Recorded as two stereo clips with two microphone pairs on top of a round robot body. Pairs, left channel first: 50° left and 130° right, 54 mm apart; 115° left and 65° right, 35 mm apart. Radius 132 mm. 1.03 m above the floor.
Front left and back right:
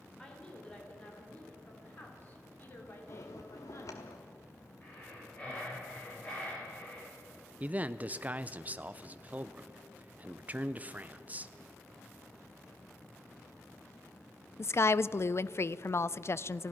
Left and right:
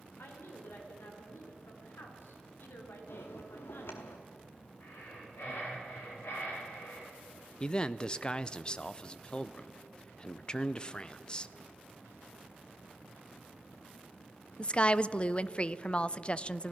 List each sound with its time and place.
0.2 s a woman speaking: 125° left, 4 m; by 4.0 s 85° left, 2.5 m
3.1 s a bell: 90° left, 0.7 m
4.8 s breathing: 115° left, 5.5 m
7.6 s a man speaking: 170° left, 0.5 m
14.6 s a woman speaking: 60° left, 0.6 m